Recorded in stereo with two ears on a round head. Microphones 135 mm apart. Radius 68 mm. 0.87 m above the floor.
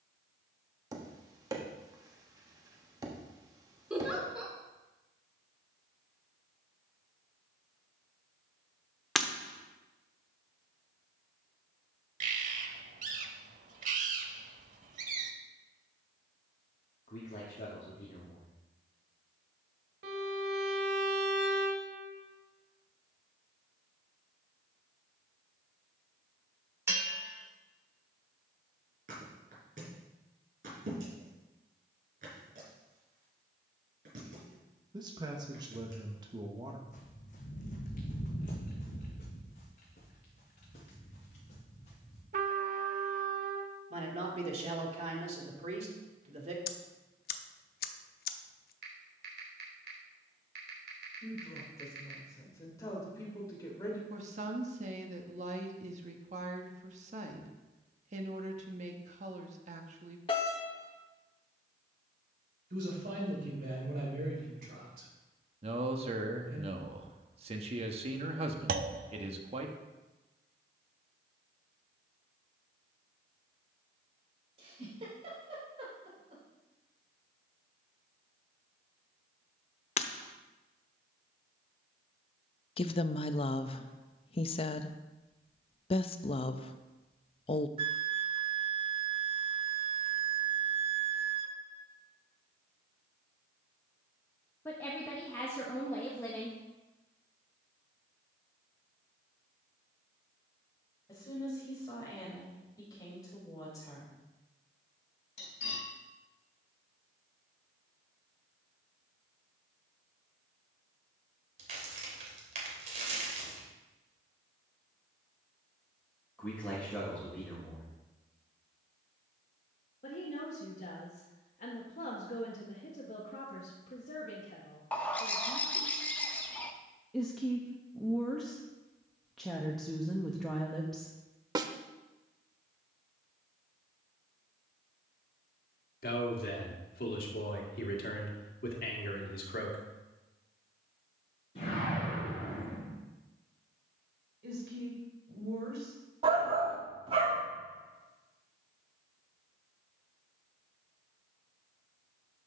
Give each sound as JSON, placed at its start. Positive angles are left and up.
{"t": 0.9, "sound": "tapping", "side_deg": -25, "distance_m": 1.4}
{"t": 3.9, "sound": "a giggle", "side_deg": -5, "distance_m": 1.6}
{"t": 9.2, "sound": "breaking glass", "side_deg": 0, "distance_m": 1.1}
{"t": 12.2, "sound": "a bird", "side_deg": -55, "distance_m": 1.0}
{"t": 17.1, "sound": "a man speaking", "side_deg": 50, "distance_m": 1.4}
{"t": 20.0, "sound": "a violin", "side_deg": -85, "distance_m": 2.0}
{"t": 26.9, "sound": "a bell", "side_deg": -20, "distance_m": 2.0}
{"t": 29.1, "sound": "a thud", "side_deg": -65, "distance_m": 4.0}
{"t": 34.9, "sound": "a man speaking", "side_deg": -30, "distance_m": 1.0}
{"t": 36.9, "sound": "footsteps", "side_deg": 55, "distance_m": 1.7}
{"t": 42.3, "sound": "a trumpet", "side_deg": -60, "distance_m": 0.8}
{"t": 43.9, "sound": "a man speaking", "side_deg": -50, "distance_m": 2.0}
{"t": 46.7, "sound": "ticking", "side_deg": 70, "distance_m": 0.6}
{"t": 48.8, "sound": "typing on a keyboard", "side_deg": -75, "distance_m": 3.0}
{"t": 51.2, "sound": "a woman speaking", "side_deg": 20, "distance_m": 3.0}
{"t": 54.1, "sound": "a woman speaking", "side_deg": -55, "distance_m": 1.3}
{"t": 60.3, "sound": "a doorbell", "side_deg": 35, "distance_m": 1.6}
{"t": 62.7, "sound": "a man speaking", "side_deg": -65, "distance_m": 3.0}
{"t": 65.6, "sound": "a man speaking", "side_deg": -45, "distance_m": 1.2}
{"t": 68.7, "sound": "a clunk", "side_deg": -70, "distance_m": 0.7}
{"t": 74.6, "sound": "a giggle", "side_deg": -40, "distance_m": 3.0}
{"t": 80.0, "sound": "breaking glass", "side_deg": 50, "distance_m": 0.8}
{"t": 82.8, "sound": "a woman speaking", "side_deg": 40, "distance_m": 0.5}
{"t": 87.8, "sound": "a flute", "side_deg": -40, "distance_m": 0.7}
{"t": 94.7, "sound": "a woman speaking", "side_deg": 15, "distance_m": 1.1}
{"t": 101.1, "sound": "a woman speaking", "side_deg": 25, "distance_m": 4.0}
{"t": 105.4, "sound": "cutlery clinking", "side_deg": 45, "distance_m": 4.0}
{"t": 111.6, "sound": "a crack", "side_deg": -50, "distance_m": 2.5}
{"t": 116.4, "sound": "a man speaking", "side_deg": 10, "distance_m": 4.5}
{"t": 120.0, "sound": "a woman speaking", "side_deg": 55, "distance_m": 1.4}
{"t": 124.9, "sound": "a bird", "side_deg": 10, "distance_m": 0.6}
{"t": 127.1, "sound": "a woman speaking", "side_deg": 0, "distance_m": 0.9}
{"t": 131.6, "sound": "a snare drum", "side_deg": -25, "distance_m": 0.6}
{"t": 136.0, "sound": "a man speaking", "side_deg": 70, "distance_m": 1.9}
{"t": 141.6, "sound": "a whoosh", "side_deg": 40, "distance_m": 4.5}
{"t": 144.4, "sound": "a woman speaking", "side_deg": -85, "distance_m": 3.5}
{"t": 146.2, "sound": "a shout", "side_deg": -40, "distance_m": 1.7}